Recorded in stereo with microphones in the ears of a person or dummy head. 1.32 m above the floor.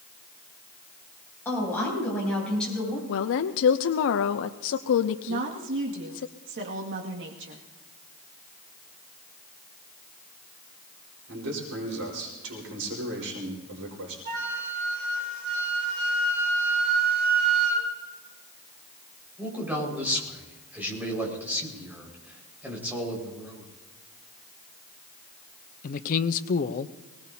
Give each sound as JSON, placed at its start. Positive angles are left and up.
{"t": 1.4, "sound": "a woman speaking", "side_deg": 15, "distance_m": 7.0}
{"t": 3.1, "sound": "a woman speaking", "side_deg": 70, "distance_m": 0.6}
{"t": 5.3, "sound": "a woman speaking", "side_deg": -60, "distance_m": 2.0}
{"t": 11.3, "sound": "a man speaking", "side_deg": -75, "distance_m": 4.5}
{"t": 14.2, "sound": "a flute", "side_deg": -55, "distance_m": 4.5}
{"t": 19.4, "sound": "a man speaking", "side_deg": -5, "distance_m": 5.0}
{"t": 25.8, "sound": "a man speaking", "side_deg": 45, "distance_m": 0.7}